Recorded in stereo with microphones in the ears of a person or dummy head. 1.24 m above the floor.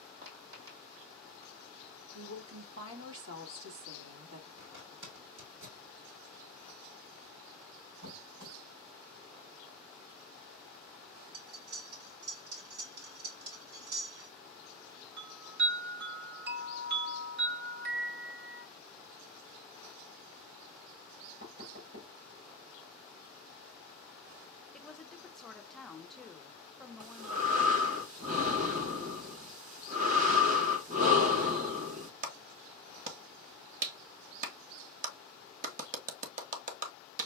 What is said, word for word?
we will confine ourselves to saying that it was a different sort of town, too, from the one that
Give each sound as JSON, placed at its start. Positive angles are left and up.
{"t": 0.2, "sound": "footsteps", "side_deg": -55, "distance_m": 2.0}
{"t": 2.1, "sound": "a woman speaking", "side_deg": -85, "distance_m": 1.6}
{"t": 4.6, "sound": "a zipper", "side_deg": -80, "distance_m": 2.0}
{"t": 8.0, "sound": "a squeak", "side_deg": -70, "distance_m": 4.0}
{"t": 11.3, "sound": "cutlery clinking", "side_deg": -80, "distance_m": 1.7}
{"t": 15.2, "sound": "a chime", "side_deg": -55, "distance_m": 0.7}
{"t": 21.4, "sound": "knocking", "side_deg": -85, "distance_m": 3.5}
{"t": 24.7, "sound": "a woman speaking", "side_deg": -5, "distance_m": 0.6}
{"t": 27.0, "sound": "breathing", "side_deg": -40, "distance_m": 0.7}
{"t": 32.2, "sound": "a clap", "side_deg": -50, "distance_m": 1.1}